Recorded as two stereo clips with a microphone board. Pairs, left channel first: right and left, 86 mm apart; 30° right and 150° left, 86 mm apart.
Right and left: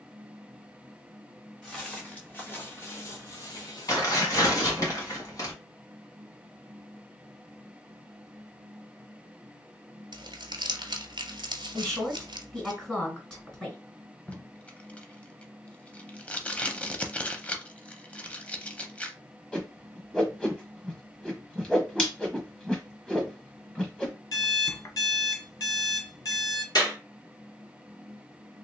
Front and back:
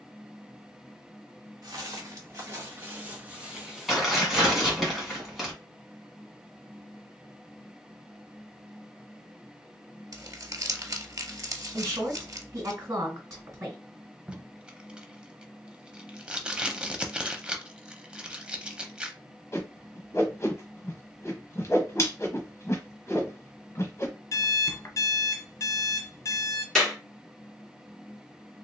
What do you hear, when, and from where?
1.6 s footsteps: 170° right, 1.7 m; by 4.9 s 105° right, 1.7 m
3.9 s tearing paper: 120° right, 1.7 m
10.1 s crumpling: 105° left, 0.7 m
11.7 s a woman speaking: 170° right, 2.5 m
14.3 s tape being pulled: 145° right, 0.5 m
19.5 s a whoosh: 20° right, 1.0 m
24.3 s an alarm clock: 70° right, 0.8 m
26.8 s a clap: 115° right, 2 m